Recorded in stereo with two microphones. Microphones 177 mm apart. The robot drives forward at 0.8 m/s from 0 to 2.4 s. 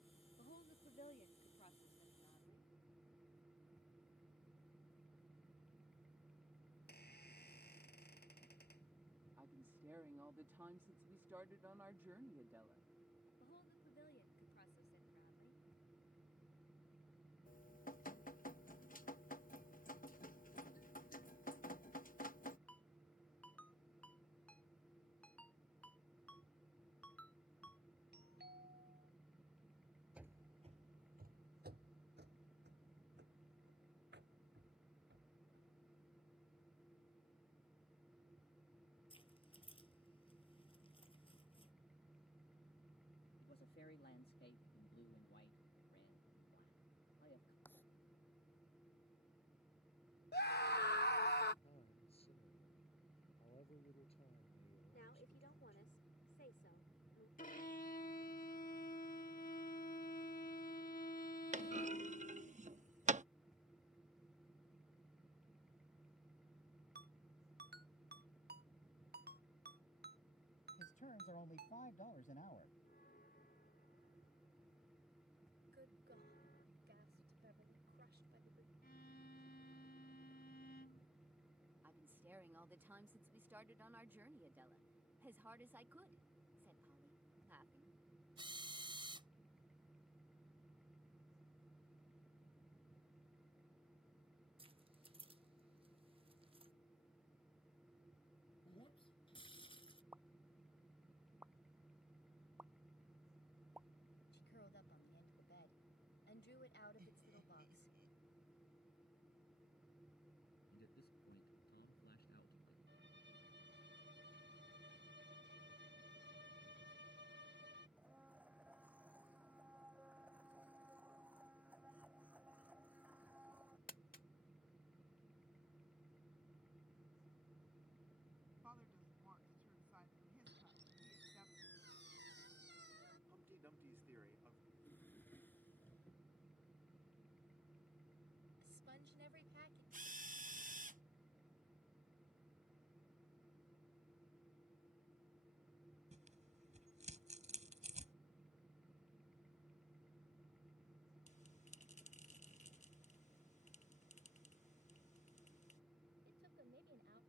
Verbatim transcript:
The hole in the pavilion could process that phenomena. I've been staring all the time since we started on our journey, Adela. The hole in the pavilion could process that anomaly. Was a fairy landscape in blue and white, red and black. Play of color. Ah, silly. However little time. Now, if you don't want us, say so. His turns are only five dollars an hour. Good God, gasped Beverly, crushed by the good. I've been staring all the time since we started on our journey, Adela. As hard as I could, said Polly, laughing. Whoops. She curled up on the end of the bed and drew it out of its little box. And at this point, Tom flashed out a little. Father doesn't want to turn aside from his cut. He accepts Humpty Dumpty's theory of a sponge in every package. It took them maybe an hour.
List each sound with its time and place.
0.4 s a woman speaking: 65° left (ahead or behind); by 2.7 s 25° left (ahead or behind)
6.7 s a squeak: 65° left (ahead or behind)
9.4 s a woman speaking: 15° right (ahead or behind)
13.4 s a woman speaking: 65° left (ahead or behind)
17.5 s dripping: 50° left (ahead or behind)
22.7 s a ringtone: 10° left (ahead or behind)
28.1 s a doorbell: 75° right (ahead or behind)
30.2 s running footsteps: 5° right (ahead or behind); by 35.7 s 80° right
39.1 s keys jangling: 30° left (ahead or behind)
43.4 s a man speaking: 65° left (ahead or behind)
47.6 s writing: 10° left (ahead or behind)
50.3 s a scream: 70° left (ahead or behind)
51.6 s a man speaking: 35° left (ahead or behind)
54.9 s a woman speaking: 75° left (ahead or behind)
57.4 s a violin: 50° left (ahead or behind)
61.5 s a clunk: 45° right (ahead or behind)
67.0 s a ringtone: 65° right (ahead or behind)
70.8 s a man speaking: 45° left (ahead or behind)
72.8 s a bell: 65° left (ahead or behind)
75.7 s a woman speaking: 70° right (ahead or behind)
78.8 s a violin: 60° left (ahead or behind)
81.8 s a woman speaking: 10° right (ahead or behind)
88.4 s a drill: 25° right (ahead or behind)
94.6 s keys jangling: 30° right (ahead or behind)
98.7 s breaking glass: 30° left (ahead or behind)
100.1 s a pop: 10° right (ahead or behind)
104.3 s a woman speaking: 85° left
107.0 s laughter: 60° right (ahead or behind)
110.7 s a man speaking: 65° left (ahead or behind)
112.9 s a violin: 80° right
118.0 s a blender: 10° right (ahead or behind)
123.9 s crumpling: 55° left (ahead or behind)
128.6 s a woman speaking: 5° right (ahead or behind)
130.5 s a squeak: 80° right
133.3 s a man speaking: 10° right (ahead or behind)
134.7 s a drawer: 10° left (ahead or behind)
138.6 s a woman speaking: 85° right
139.9 s a drill: 50° right (ahead or behind)
146.1 s tearing paper: 40° right (ahead or behind)
151.3 s a bell: 40° left (ahead or behind)
156.2 s a woman speaking: 75° right (ahead or behind)